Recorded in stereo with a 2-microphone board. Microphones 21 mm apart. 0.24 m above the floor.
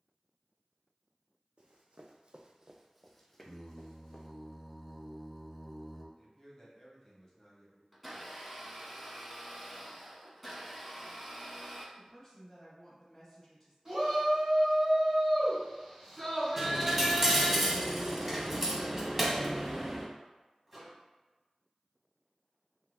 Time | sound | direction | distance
1.6 | running footsteps | 75° right (ahead or behind) | 0.8 m
3.4 | singing | 10° left (ahead or behind) | 0.5 m
6.2 | a man speaking | 30° left (ahead or behind) | 1.0 m
7.9 | a blender | centre (ahead or behind) | 0.9 m
11.9 | a woman speaking | 5° left (ahead or behind) | 1.1 m
13.8 | a shout | 30° right (ahead or behind) | 1.8 m
16.6 | a dropped coin | 10° right (ahead or behind) | 0.7 m
20.7 | a microwave | 5° right (ahead or behind) | 1.5 m